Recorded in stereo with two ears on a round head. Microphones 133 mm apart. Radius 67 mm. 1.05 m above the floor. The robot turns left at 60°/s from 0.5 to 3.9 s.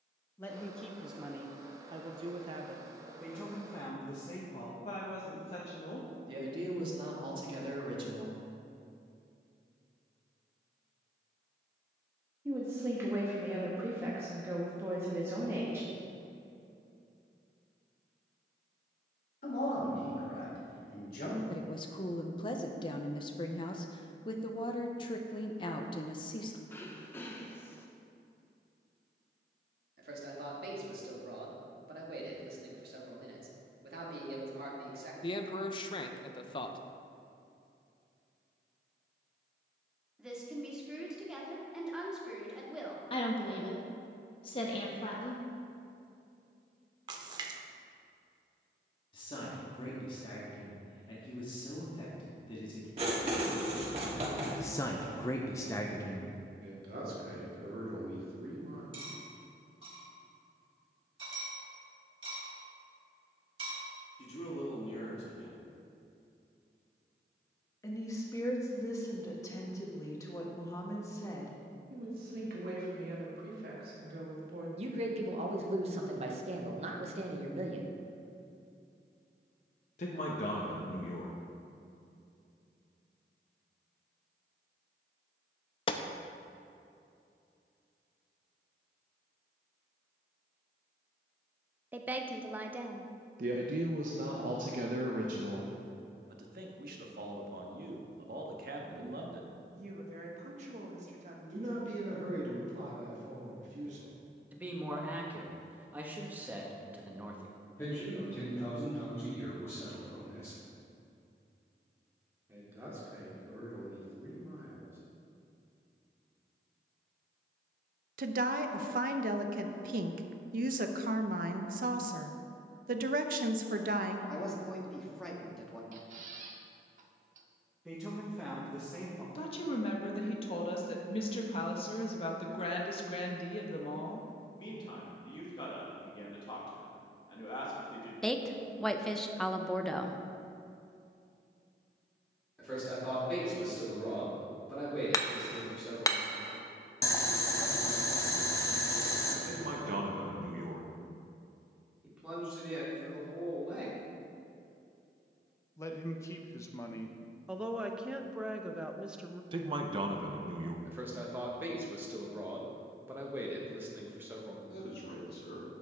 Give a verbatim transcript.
Let him keep his money. I will do without it. Beethoven found the sequel, but was intentional? The idea was not altogether original. He would slink away from the other prefects and go with boys of his own age. "Come on," he cried, and jumped. It was cool and pleasant down in the spring house, with the water trickling out in a ceaseless. At first I thought Bates was still wrong, but I waited, listening for several minutes, without being able to mark the exact. The Emperor shrank at the thought. This can be screwed together and unscrewed at will. I don't believe you, said Aunt flatly. The sight greatly staggered him, and he was so affected that his The sight greatly staggered him. It does kind of hurt, only three months. You drew a little nearer to him. And these spirits listened attentively to what Muhammad said. He would slink away from the other prefects and go with boys. You great people always lose something by scandal, notwithstanding your million. Take my daughter, New York. They begged him to lie down. The idea was not altogether original. But to think we should have fallen upon you, of all the cabmen in London. You were very punctual, Mister Tubman. Do not be in a hurry to reply by a formal refusal. To be more accurate, I should have said to the northing. Pension of ten thousand pounds a year was settled on this. It does kind of hurt, only three miles. To dye a fine delicate pink, use a carmine saucer. The directions for dyeing. I wasn't going to be frightened at what. Beethoven found the sequel. Don't you remember that he told us that Mister Palliser is about the grandest grandee of them all? Meantime, the youth got up and began to talk to them, and to ask if they did. Baked whitefish a la Bordeaux. At first I thought Bates was still wrong, but I waited, listening for several minutes. Take my daughter, New York. He plunged it in for the whole leg. Let him keep his money. Although I can't brag about Mister Take my Donovan, New York. At first I thought Bates was still wrong, but I waited, listening for several. That is right, sir.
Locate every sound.
0.4 s a man speaking: 25° left, 0.6 m; by 2.9 s 115° right, 0.6 m
3.2 s a man speaking: straight behind, 1.2 m; by 4.8 s 140° left, 1.2 m
4.8 s a woman speaking: 45° left (ahead or behind), 1.1 m
6.3 s a man speaking: 35° right (ahead or behind), 1.8 m
12.4 s a woman speaking: 20° right (ahead or behind), 1.1 m
19.4 s a man speaking: 70° left (ahead or behind), 3.5 m
21.5 s a woman speaking: 35° left (ahead or behind), 0.7 m
26.7 s throat clearing: 15° left (ahead or behind), 0.8 m
30.0 s a man speaking: 75° right (ahead or behind), 2.0 m
35.2 s a man speaking: 35° left (ahead or behind), 0.6 m
40.2 s a woman speaking: 5° right (ahead or behind), 1.9 m
43.1 s a woman speaking: 40° left (ahead or behind), 1.0 m
47.1 s a splash: 30° right (ahead or behind), 0.7 m
49.1 s a man speaking: 35° left (ahead or behind), 1.6 m
53.0 s writing: 45° right (ahead or behind), 2 m
54.6 s a man speaking: 20° left (ahead or behind), 0.6 m
56.6 s a man speaking: 75° right (ahead or behind), 2.5 m
58.9 s cutlery clinking: 40° right (ahead or behind), 3 m
64.2 s a man speaking: 45° left (ahead or behind), 2.5 m
67.8 s a woman speaking: 25° left (ahead or behind), 1.4 m
71.9 s a woman speaking: 80° right, 1.8 m
74.8 s a man speaking: 50° right (ahead or behind), 1.1 m
80.0 s a man speaking: 55° left (ahead or behind), 0.9 m
85.9 s a gunshot: 40° left (ahead or behind), 0.5 m
91.9 s a woman speaking: 15° right (ahead or behind), 0.6 m
93.4 s a man speaking: 65° right (ahead or behind), 0.8 m
96.3 s a man speaking: 70° right (ahead or behind), 1.3 m
99.8 s a woman speaking: 55° right (ahead or behind), 1.6 m
101.5 s a man speaking: 55° right (ahead or behind), 2 m
104.5 s a man speaking: 10° right (ahead or behind), 1.2 m
107.8 s a man speaking: 20° left (ahead or behind), 3 m
112.5 s a man speaking: 20° right (ahead or behind), 3 m
118.2 s a woman speaking: 65° right (ahead or behind), 0.7 m
124.3 s a man speaking: 5° left (ahead or behind), 1.4 m
125.9 s a squeak: 55° right (ahead or behind), 0.9 m
127.8 s a man speaking: 5° right (ahead or behind), 1.2 m
129.3 s a woman speaking: 40° left (ahead or behind), 1.2 m
134.6 s a man speaking: 30° left (ahead or behind), 2 m
138.2 s a woman speaking: 5° left (ahead or behind), 0.6 m
142.6 s a man speaking: 5° left (ahead or behind), 3.5 m
145.1 s hammering: 25° left (ahead or behind), 0.7 m
147.0 s boiling: 25° left (ahead or behind), 1.2 m
149.4 s a man speaking: 60° right (ahead or behind), 1.3 m
152.0 s a man speaking: 10° right (ahead or behind), 3 m
155.8 s a man speaking: 20° left (ahead or behind), 0.7 m
157.5 s a woman speaking: 5° right (ahead or behind), 0.7 m
159.5 s a man speaking: 35° right (ahead or behind), 0.8 m
160.8 s a man speaking: 15° right (ahead or behind), 1.3 m
164.7 s a man speaking: 75° left (ahead or behind), 2.5 m